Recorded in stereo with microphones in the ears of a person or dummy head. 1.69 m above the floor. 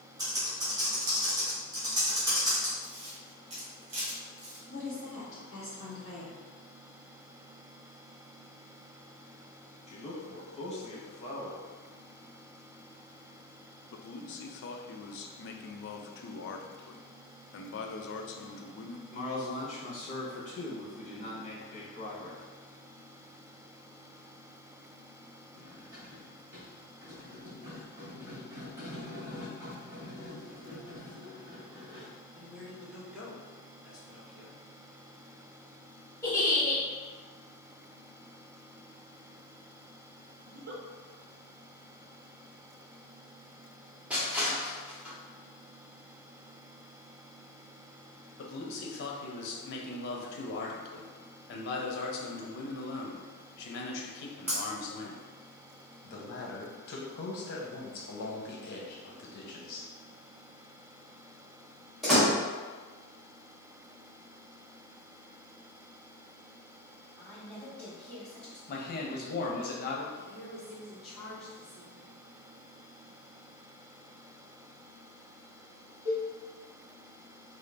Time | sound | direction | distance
0.2 | typing on a keyboard | 20° right (ahead or behind) | 1.6 m
2.8 | a camera shutter | 35° right (ahead or behind) | 1.2 m
4.7 | a woman speaking | 35° left (ahead or behind) | 1.8 m
9.9 | a man speaking | 35° left (ahead or behind) | 1.2 m
13.9 | a man speaking | 60° left (ahead or behind) | 0.6 m
19.1 | a man speaking | 35° left (ahead or behind) | 1.2 m
25.5 | cutlery clinking | 20° right (ahead or behind) | 1.9 m
32.4 | a man speaking | centre (ahead or behind) | 1.1 m
36.2 | a giggle | 15° left (ahead or behind) | 1.5 m
40.5 | a giggle | 50° right (ahead or behind) | 0.7 m
44.1 | crushing | 5° right (ahead or behind) | 0.9 m
48.4 | a man speaking | 65° left (ahead or behind) | 1.0 m
54.5 | breaking glass | 5° right (ahead or behind) | 1.7 m
56.0 | a man speaking | 55° left (ahead or behind) | 1.1 m
62.0 | a door slam | centre (ahead or behind) | 1.9 m
67.2 | a woman speaking | 5° left (ahead or behind) | 1.6 m
68.7 | a man speaking | 50° left (ahead or behind) | 0.9 m
70.2 | a woman speaking | 5° left (ahead or behind) | 1.2 m
76.0 | a cowbell | 10° right (ahead or behind) | 1.9 m